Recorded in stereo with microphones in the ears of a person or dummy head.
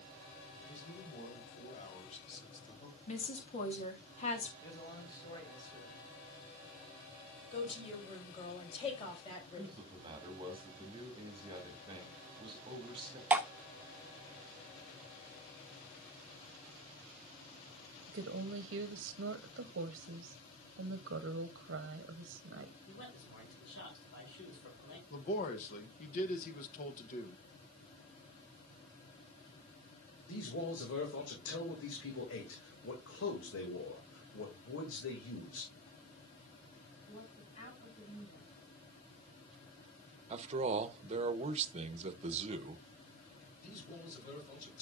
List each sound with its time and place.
0.6 s a man speaking: 45° left (ahead or behind), 4.5 m; by 3.0 s 25° left (ahead or behind), 3.5 m
3.1 s a woman speaking: 45° left (ahead or behind), 1.9 m
4.6 s a man speaking: 30° left (ahead or behind), 4 m
7.5 s a woman speaking: 35° left (ahead or behind), 5.5 m
9.6 s a man speaking: 25° right (ahead or behind), 2.5 m
13.3 s dripping: 5° right (ahead or behind), 0.9 m
18.1 s a woman speaking: 80° right, 0.8 m
22.9 s a man speaking: 70° left (ahead or behind), 5.5 m
25.1 s a man speaking: 45° left (ahead or behind), 0.9 m
30.3 s a man speaking: 80° left, 2.5 m
37.1 s a woman speaking: 40° left (ahead or behind), 6.5 m
40.3 s a man speaking: 40° right (ahead or behind), 0.9 m
43.6 s a man speaking: 50° left (ahead or behind), 8 m